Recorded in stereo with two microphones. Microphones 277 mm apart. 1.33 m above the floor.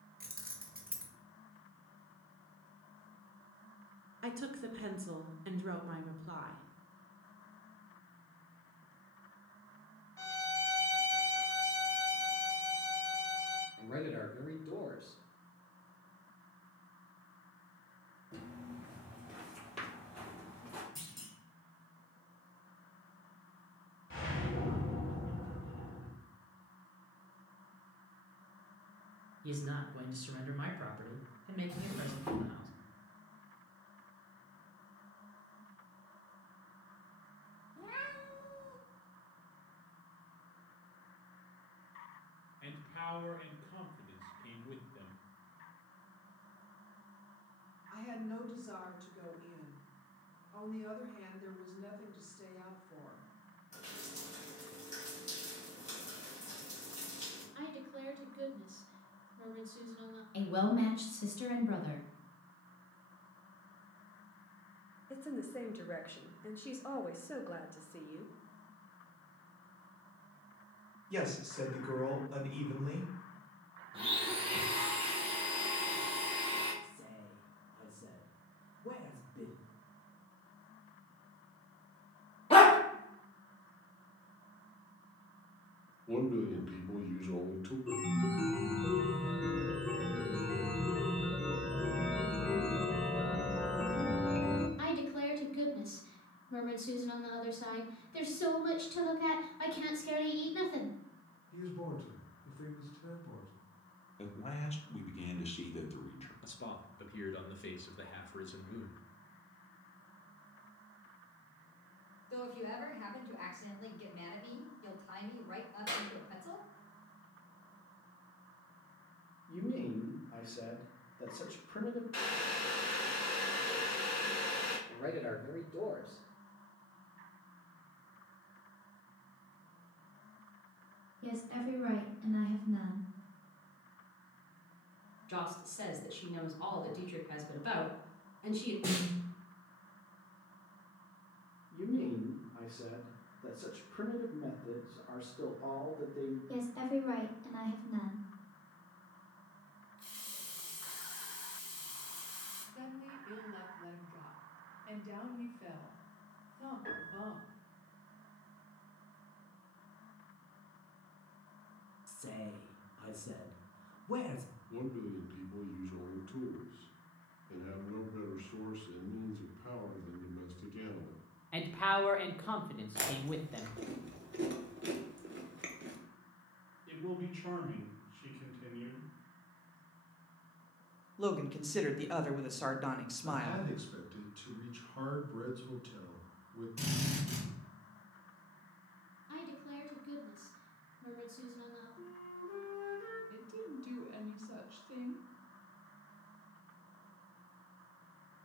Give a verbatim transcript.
I took the pencil and wrote my reply. And right at our very doors. He's not going to surrender my property and make me a present from the house. And power and confidence came with them. I had no desire to go in. On the other hand, there was nothing to stay out for. I declare to goodness, Reverend Susan Ola, a well-matched sister and brother. It's in the same direction, and she's always so glad to see you. Yes, said the girl unevenly. Say, I said, where has been? One billion people use only two billion. I declare to goodness, murmured Susan on the other side, there's so much to look at, I can't scarcely eat nothing. He is bored. The thing is teleported. At last, we began to see that the return. A spot appeared on the face of the half-risen moon. So if you ever happen to accidentally get mad at me, you'll tie me right up into a pretzel? You mean, I said, that such primitive... right at our very doors. He has every right, and I have none. Jost says that she knows all that Dietrich has been about, and she... You mean, I said, that such primitive methods are still all that they... He has every right, and I have none. Suddenly, ill luck let him drop, and down he fell. Thump, bump. Say, I said, where's... One billion people use only tools, and have no better source and means of power than domestic animals. And power and confidence came with them. It will be charming, she continued. Logan considered the other with a sardonic smile. I had expected to reach Hardbread's hotel with... I declare to goodness, murmured Susan on the... It didn't do any such thing.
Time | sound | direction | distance
0.2 | keys jangling | 35° right (ahead or behind) | 0.7 m
4.2 | a woman speaking | 50° right (ahead or behind) | 0.6 m
10.2 | a violin | 10° left (ahead or behind) | 0.6 m
13.8 | a man speaking | 35° left (ahead or behind) | 0.6 m
18.3 | footsteps | 15° right (ahead or behind) | 2.0 m
20.9 | a clunk | centre (ahead or behind) | 1.7 m
24.1 | a whoosh | 45° left (ahead or behind) | 1.5 m
29.4 | a man speaking | 60° right (ahead or behind) | 0.7 m
31.7 | a drawer | centre (ahead or behind) | 2 m
37.8 | a cat meowing | 15° left (ahead or behind) | 0.6 m
42.6 | a man speaking | 40° left (ahead or behind) | 0.8 m
47.9 | a woman speaking | 5° left (ahead or behind) | 1.7 m
53.7 | dripping | 25° left (ahead or behind) | 1.8 m
57.5 | a woman speaking | 45° right (ahead or behind) | 0.8 m
60.3 | a woman speaking | 70° left (ahead or behind) | 1.0 m
65.1 | a woman speaking | 10° left (ahead or behind) | 0.6 m
71.1 | a man speaking | 5° right (ahead or behind) | 2 m
73.9 | a blender | 20° right (ahead or behind) | 1.1 m
76.8 | a man speaking | 45° left (ahead or behind) | 0.9 m
82.5 | a dog barking | 20° left (ahead or behind) | 0.8 m
86.1 | a man speaking | centre (ahead or behind) | 1.5 m
87.9 | a chime | centre (ahead or behind) | 0.5 m
94.8 | a woman speaking | 70° left (ahead or behind) | 1.5 m
101.5 | a man speaking | 65° left (ahead or behind) | 0.8 m
104.2 | a man speaking | 25° left (ahead or behind) | 0.6 m
106.4 | a man speaking | 45° left (ahead or behind) | 0.7 m
112.3 | a woman speaking | 60° left (ahead or behind) | 2 m
115.9 | a clap | 40° right (ahead or behind) | 1.5 m
119.5 | a man speaking | 30° left (ahead or behind) | 1.1 m
122.1 | boiling | 70° left (ahead or behind) | 0.7 m
124.9 | a man speaking | 25° left (ahead or behind) | 2 m
131.2 | a woman speaking | 55° right (ahead or behind) | 1.0 m
135.3 | a woman speaking | 75° left (ahead or behind) | 1.3 m
138.8 | a snare drum | 10° right (ahead or behind) | 2 m
141.7 | a man speaking | 30° left (ahead or behind) | 1.2 m
146.5 | a woman speaking | 10° left (ahead or behind) | 0.8 m
150.0 | a running tap | 20° left (ahead or behind) | 0.9 m
152.8 | a woman speaking | 25° right (ahead or behind) | 1.3 m
156.8 | a piano | 35° right (ahead or behind) | 1.6 m
162.1 | a man speaking | 70° left (ahead or behind) | 0.6 m
164.7 | a man speaking | 80° left | 1.0 m
171.5 | a man speaking | 5° left (ahead or behind) | 0.5 m
172.9 | chewing | 45° right (ahead or behind) | 0.6 m
176.9 | a man speaking | 50° right (ahead or behind) | 1.9 m
181.2 | a man speaking | centre (ahead or behind) | 0.5 m
183.2 | a man speaking | 60° right (ahead or behind) | 1.1 m
186.8 | a drill | 25° right (ahead or behind) | 1.3 m
189.3 | a woman speaking | 65° left (ahead or behind) | 1.1 m
192.0 | a flute | 30° right (ahead or behind) | 1.3 m
193.3 | a woman speaking | 65° right (ahead or behind) | 0.7 m